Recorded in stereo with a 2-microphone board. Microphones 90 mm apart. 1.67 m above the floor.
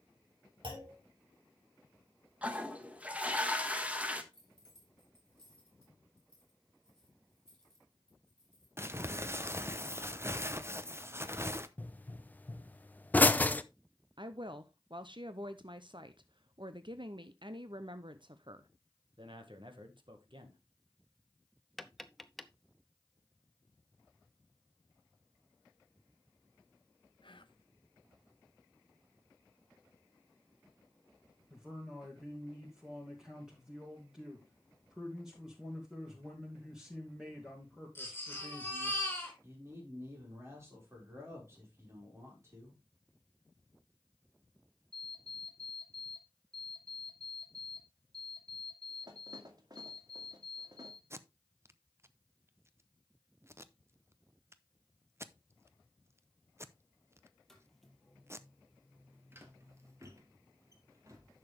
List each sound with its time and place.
0.6 s a clunk: 65° right (ahead or behind), 5 m
2.4 s a toilet flushing: 15° right (ahead or behind), 1.2 m
4.3 s keys jangling: 5° left (ahead or behind), 5.5 m
8.8 s crumpling: 30° right (ahead or behind), 0.7 m
11.8 s a pop: 20° left (ahead or behind), 0.6 m
14.2 s a woman speaking: 60° right (ahead or behind), 0.6 m
19.2 s a man speaking: 65° right (ahead or behind), 1.7 m
21.8 s tapping: centre (ahead or behind), 0.7 m
27.2 s whispering: 65° left (ahead or behind), 0.9 m
31.5 s a man speaking: 5° right (ahead or behind), 2.5 m
38.0 s a baby crying: 25° left (ahead or behind), 5 m
39.4 s a man speaking: 30° right (ahead or behind), 5 m
44.9 s an alarm clock: 50° right (ahead or behind), 2 m
51.1 s tape being pulled: 30° right (ahead or behind), 0.6 m
57.5 s footsteps: 5° left (ahead or behind), 3 m; by 61.5 s 35° right (ahead or behind), 3 m